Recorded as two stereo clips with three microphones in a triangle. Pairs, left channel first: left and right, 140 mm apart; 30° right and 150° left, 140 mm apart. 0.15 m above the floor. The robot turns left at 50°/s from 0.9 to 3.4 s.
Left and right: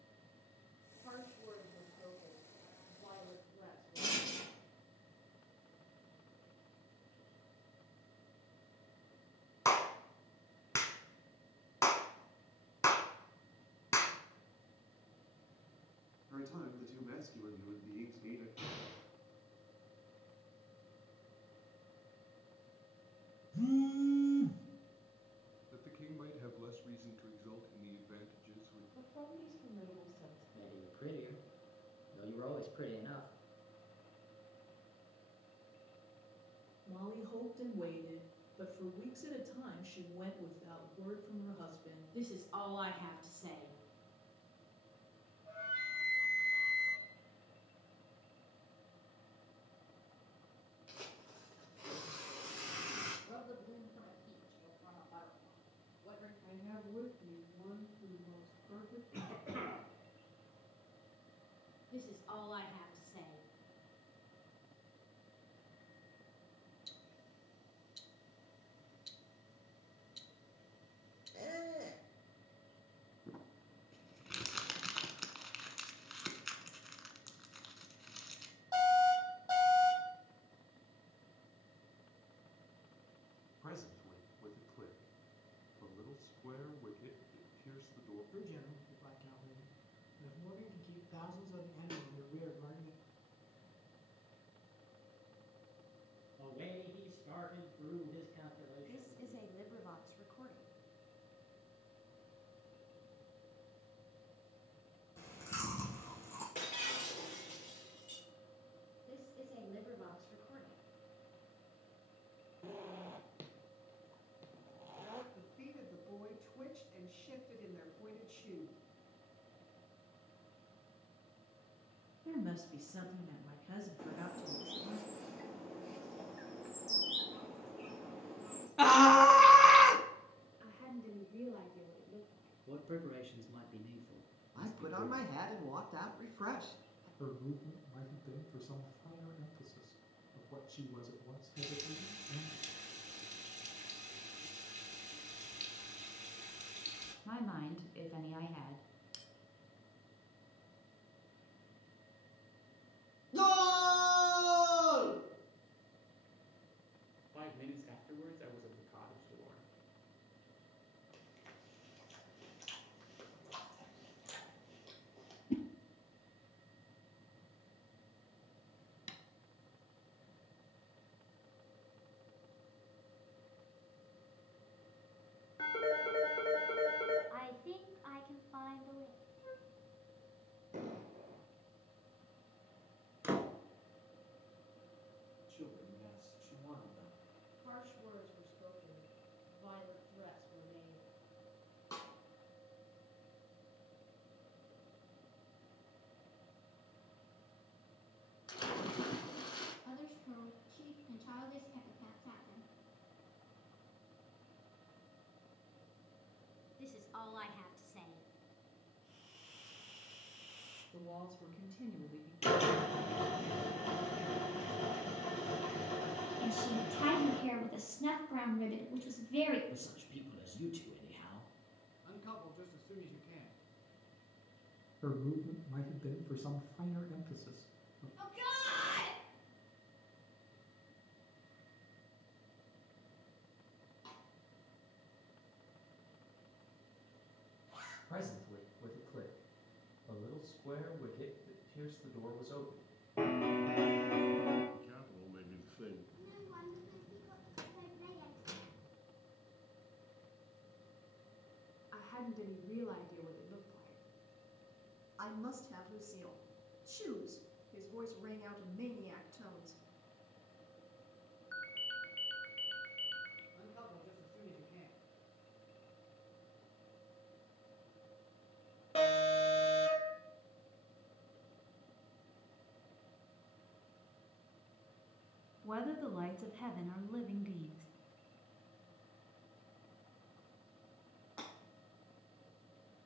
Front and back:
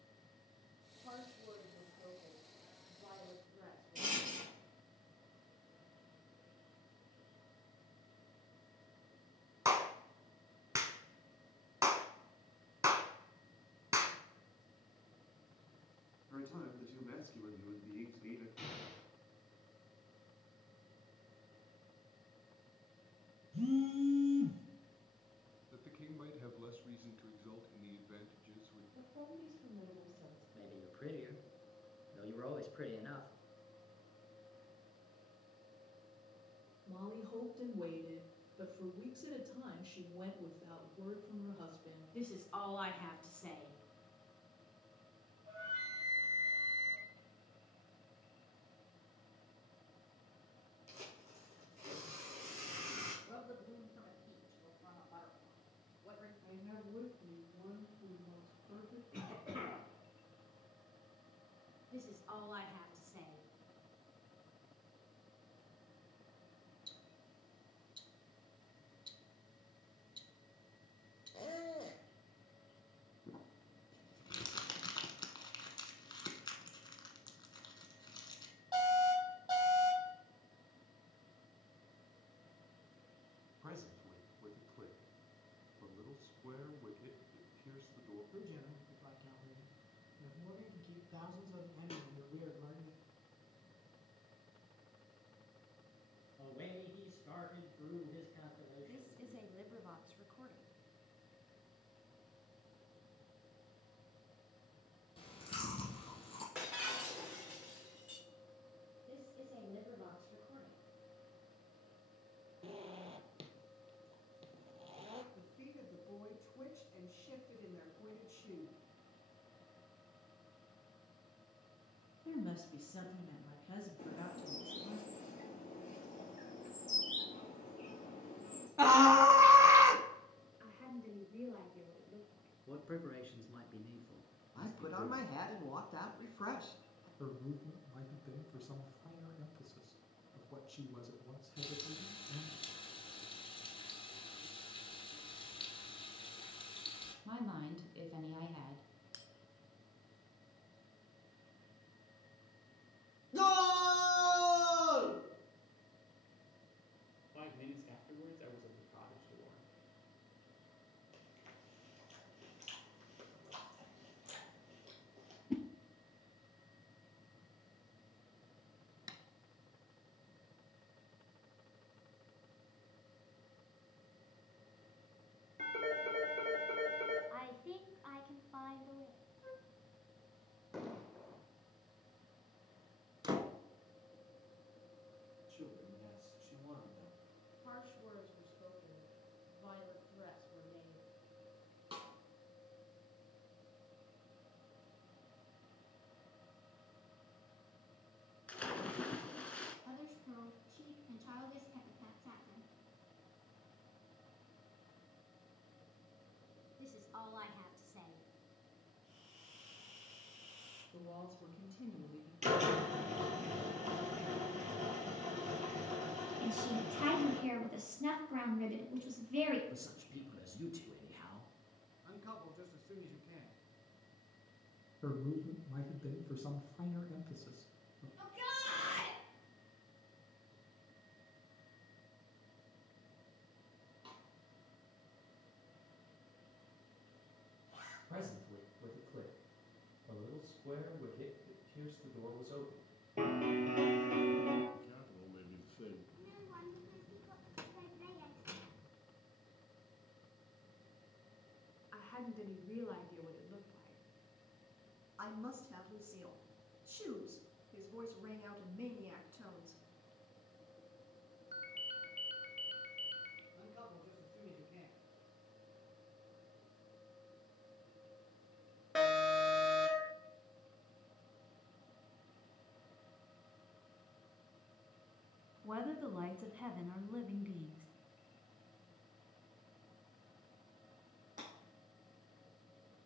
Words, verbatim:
Every time, the too masculine human beings meet a... That the king might have less reason to exult in the advantages which... But from these formidable sons... Maybe you're prettier. Though you were always pretty enough. Molly hoped and waited, but for weeks at a time she went without word from her husband. This is all I have to say. Rub the bloom from a peach or from a butterfly. What drink? I have with me one who looks perfect. This is all I have to say. Presently, with a click, the little square wicket pierced the door. Sure, General, replied Calhoun. And if Morgan can keep thousands of the enemy in the rear guarding it. Away he started through his constellation. This is a LibriVox recording. This is a LibriVox recording. The feet of the boy twitched and shifted in their pointed shoe. There must be something that my cousin forgot to explain. Ah! I hadn't any real idea what it looked like. What preparations might be needful? I put on my hat and walked out refreshed. Her movement might have been for some finer emphasis of what she was at once hesitating and... My mind, if any I had. No! Five minutes afterwards, I was at the cottage door. I think I can find the way. Children, yes, she wanted them. Harsh words were spoken. Violent threats were made. Others hurled cheap and childish epithets at them. This is all I have to say. The walls were continually and she tied her hair with a snuff brown ribbon, which was very... For such people as you two, anyhow. Uncouple just as soon as you can. Her movement might have been for some finer emphasis. Oh, God! Presently, with a click, a little square wicket that pierced the door was opened. The capital may be the same. I hadn't any real idea what it looked like. I must have Lucille. Choose. His voice rang out in maniac tones. Uncouple just as soon as you can. Whether the lights of heaven are living beings.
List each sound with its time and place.
1.0 s a woman speaking: 175° right, 2 m; by 4.4 s 70° left, 2 m
4.0 s a rattle: 150° left, 4.5 m
9.7 s a clap: 120° left, 1.0 m
16.3 s a man speaking: 80° right, 1.7 m
18.6 s an explosion: 55° left, 4.5 m
23.5 s a phone buzzing: 150° left, 1.5 m
25.7 s a man speaking: 145° right, 1.1 m
28.9 s a woman speaking: 175° left, 5 m
30.5 s a man speaking: 55° left, 1.6 m
36.9 s a woman speaking: 155° right, 3 m
42.1 s a woman speaking: 105° right, 1.8 m
45.5 s a flute: 155° right, 4.5 m
50.9 s tearing paper: 170° right, 4.5 m
53.2 s a woman speaking: 35° left, 3.5 m
56.4 s a woman speaking: 150° right, 4.5 m
59.1 s a cough: 155° right, 2.5 m
61.9 s a woman speaking: 95° left, 1.7 m
66.9 s ticking: 175° right, 1.0 m
71.3 s a squeak: 85° right, 1.3 m
73.3 s crumpling: straight ahead, 1.1 m
78.7 s an alarm: 155° right, 4.5 m
83.6 s a man speaking: 110° left, 1.3 m
88.3 s a man speaking: 125° left, 1.6 m
91.9 s a snare drum: 55° right, 1.4 m
96.4 s a man speaking: 105° right, 1.8 m
98.9 s a woman speaking: 90° left, 1.0 m
105.2 s chewing: 20° left, 1.9 m
106.5 s breaking glass: 65° left, 3.5 m
109.1 s a woman speaking: 175° left, 2.0 m
112.6 s a zipper: 165° right, 0.8 m
115.3 s a woman speaking: 10° left, 1.3 m
122.2 s a woman speaking: 45° right, 1.4 m
124.0 s a bird: 5° right, 2.0 m
128.8 s a scream: straight behind, 1.2 m
130.6 s a woman speaking: 140° right, 2.5 m
132.7 s a man speaking: 110° right, 1.6 m
134.6 s a man speaking: 60° right, 1.2 m
137.2 s a man speaking: 60° left, 1.5 m
141.6 s frying: 75° right, 1.2 m
147.2 s a woman speaking: 155° left, 1.3 m
149.1 s a bell: 85° left, 0.8 m
153.3 s a shout: 40° left, 3.5 m
157.3 s a man speaking: 20° right, 2 m
161.1 s chewing: straight behind, 2.5 m
165.5 s a whoosh: 65° left, 0.9 m
169.1 s tapping: 95° left, 0.8 m
175.6 s a phone ringing: 140° left, 2 m
177.3 s a woman speaking: 145° right, 1.0 m
179.4 s a flute: 35° left, 1.2 m
180.7 s an explosion: 120° right, 1.5 m
183.2 s a door slam: 160° right, 1.1 m
185.5 s a man speaking: 175° right, 4.5 m
187.6 s a woman speaking: 70° right, 1.7 m
191.9 s a snare drum: 140° left, 1.9 m
198.5 s a splash: 45° left, 0.9 m
199.8 s a woman speaking: 105° left, 1.6 m
206.8 s a woman speaking: 175° left, 1.1 m
209.0 s a hiss: straight behind, 4.5 m
210.9 s a woman speaking: 10° left, 2.5 m
212.4 s a drill: 125° left, 2.5 m
216.4 s a woman speaking: 130° left, 3.5 m
219.7 s a man speaking: 90° left, 2.0 m
222.1 s a man speaking: 105° left, 1.4 m
225.0 s a man speaking: 30° left, 1.3 m
228.2 s a shout: 175° right, 5 m
234.1 s a snare drum: 125° left, 1.8 m
236.5 s a zipper: straight ahead, 2.5 m
238.1 s a man speaking: 155° left, 5 m
243.2 s a piano: 165° left, 1.8 m
244.7 s a man speaking: 15° right, 1.4 m
246.1 s a child speaking: 145° right, 0.8 m
251.9 s a woman speaking: 35° left, 1.4 m
255.2 s a woman speaking: 145° right, 1.9 m
261.5 s a ringtone: 165° left, 0.6 m
263.6 s a man speaking: 160° left, 4 m
268.9 s an alarm: 60° left, 1.6 m
275.6 s a woman speaking: 155° right, 1.0 m
281.4 s breaking glass: 170° left, 5 m